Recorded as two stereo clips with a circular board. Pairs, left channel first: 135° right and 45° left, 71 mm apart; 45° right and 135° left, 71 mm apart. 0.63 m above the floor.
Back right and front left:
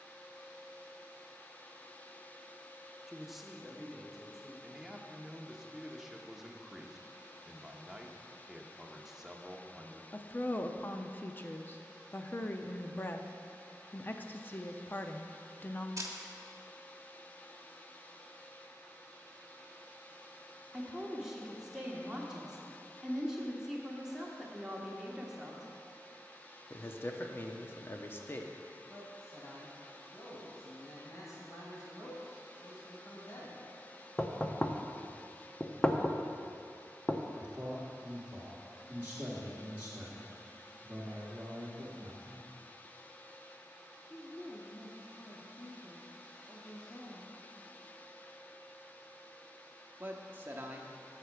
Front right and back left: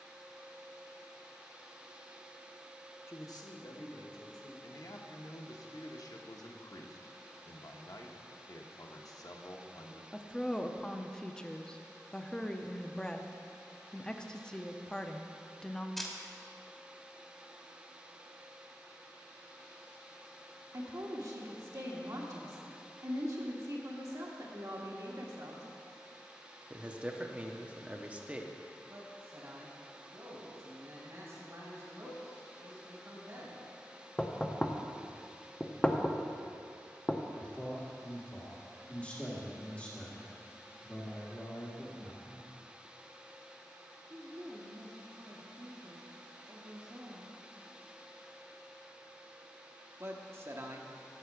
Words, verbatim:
To see evidence of In the afternoon, the speed of the ship was increasing, and by night they had covered several hundred A miles. throe upon the features, a hurry in the breath, an ecstasy of parting, denounced. I told her she would stay and watch us, and then she would see for herself that we all behaved ourselves. It has different meanings in every state. But, said I, no, it's in that massive liner's throat. What's going to come then? I thought and thought, and studied and studied, but I arrived at nothing. He really has a hard future over us all. But, said I,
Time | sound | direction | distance
3.1 | a man speaking | 40° right | 0.7 m
4.6 | a man speaking | 40° right | 0.9 m
10.1 | a woman speaking | 115° right | 0.6 m
16.0 | a camera shutter | 40° left | 1.1 m
20.7 | a woman speaking | 125° left | 1.6 m
26.7 | a man speaking | 165° right | 0.7 m
28.9 | a man speaking | 175° right | 3.5 m
34.2 | knocking | 100° right | 0.6 m
37.4 | a man speaking | 5° left | 1.2 m
44.1 | a woman speaking | 160° left | 1.1 m
50.0 | a man speaking | 100° left | 0.9 m